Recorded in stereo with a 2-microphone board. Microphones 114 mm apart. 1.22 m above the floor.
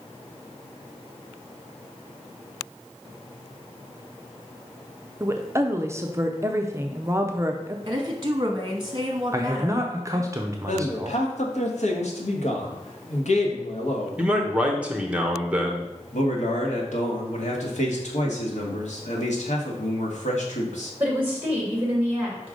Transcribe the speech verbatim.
It would utterly subvert everything and rob her of everything. And if it do remain, say in what I manner? I have not accustomed myself. Then they packed up their things to be gone, and gave me my load. You might write to me now and then. Beauregard at dawn would have to face twice his numbers. At least half of whom were fresh troops. But it was stated even in the act.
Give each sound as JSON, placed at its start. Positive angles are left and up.
{"t": 5.2, "sound": "a woman speaking", "side_deg": -20, "distance_m": 0.5}
{"t": 7.9, "sound": "a woman speaking", "side_deg": -35, "distance_m": 1.4}
{"t": 9.3, "sound": "a man speaking", "side_deg": -25, "distance_m": 0.7}
{"t": 10.7, "sound": "a man speaking", "side_deg": 70, "distance_m": 1.3}
{"t": 14.2, "sound": "a man speaking", "side_deg": -10, "distance_m": 1.2}
{"t": 16.1, "sound": "a man speaking", "side_deg": 80, "distance_m": 1.5}
{"t": 21.0, "sound": "a woman speaking", "side_deg": -15, "distance_m": 1.7}